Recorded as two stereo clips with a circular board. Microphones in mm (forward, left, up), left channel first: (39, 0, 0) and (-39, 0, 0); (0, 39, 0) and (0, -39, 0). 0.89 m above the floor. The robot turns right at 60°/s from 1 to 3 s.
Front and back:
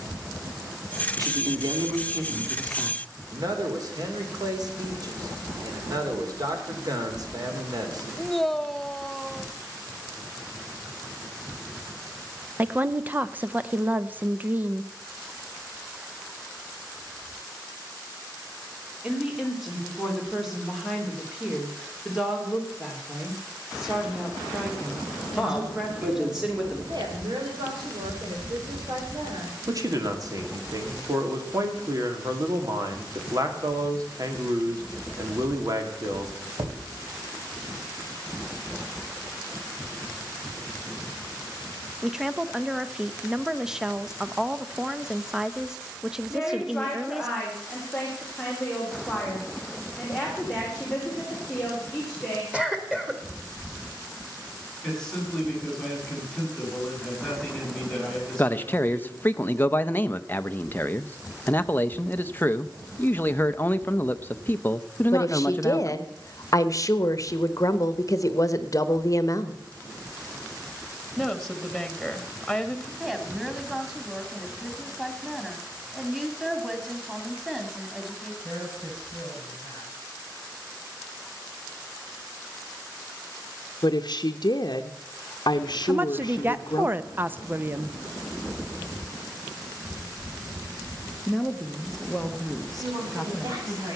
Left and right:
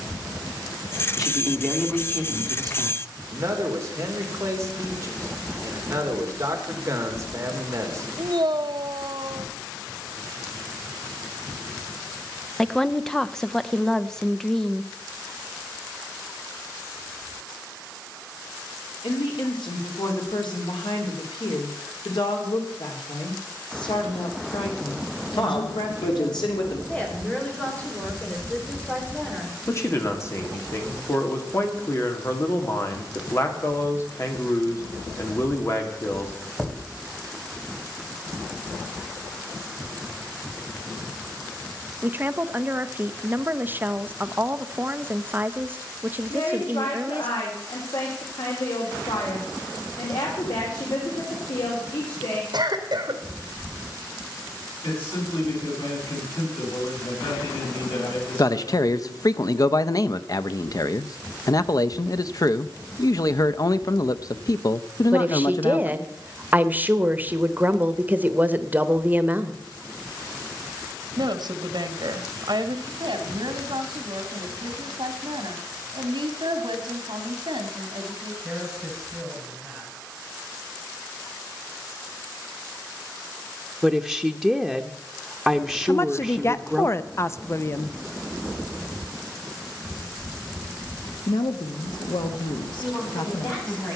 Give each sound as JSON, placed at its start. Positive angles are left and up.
{"t": 1.2, "sound": "a man speaking", "azimuth_deg": 135, "distance_m": 2.0}
{"t": 3.3, "sound": "a man speaking", "azimuth_deg": -145, "distance_m": 2.5}
{"t": 8.2, "sound": "a man speaking", "azimuth_deg": -85, "distance_m": 0.8}
{"t": 12.6, "sound": "a woman speaking", "azimuth_deg": 165, "distance_m": 0.6}
{"t": 19.0, "sound": "a woman speaking", "azimuth_deg": 95, "distance_m": 3.5}
{"t": 25.3, "sound": "a man speaking", "azimuth_deg": 100, "distance_m": 2.5}
{"t": 26.9, "sound": "a woman speaking", "azimuth_deg": 165, "distance_m": 4.0}
{"t": 29.7, "sound": "a man speaking", "azimuth_deg": 140, "distance_m": 2.0}
{"t": 36.6, "sound": "a thud", "azimuth_deg": 170, "distance_m": 2.0}
{"t": 42.0, "sound": "a woman speaking", "azimuth_deg": -105, "distance_m": 0.7}
{"t": 46.3, "sound": "a woman speaking", "azimuth_deg": 90, "distance_m": 3.5}
{"t": 52.5, "sound": "a cough", "azimuth_deg": -105, "distance_m": 2.0}
{"t": 54.8, "sound": "a man speaking", "azimuth_deg": 80, "distance_m": 6.5}
{"t": 58.4, "sound": "a man speaking", "azimuth_deg": 60, "distance_m": 0.6}
{"t": 65.1, "sound": "a woman speaking", "azimuth_deg": -25, "distance_m": 0.9}
{"t": 71.2, "sound": "a woman speaking", "azimuth_deg": -90, "distance_m": 1.7}
{"t": 73.0, "sound": "a woman speaking", "azimuth_deg": -95, "distance_m": 2.5}
{"t": 78.4, "sound": "a man speaking", "azimuth_deg": 180, "distance_m": 8.5}
{"t": 83.8, "sound": "a woman speaking", "azimuth_deg": 0, "distance_m": 0.8}
{"t": 85.9, "sound": "a woman speaking", "azimuth_deg": 130, "distance_m": 0.6}
{"t": 91.3, "sound": "a woman speaking", "azimuth_deg": 90, "distance_m": 0.9}
{"t": 92.8, "sound": "a woman speaking", "azimuth_deg": 140, "distance_m": 7.5}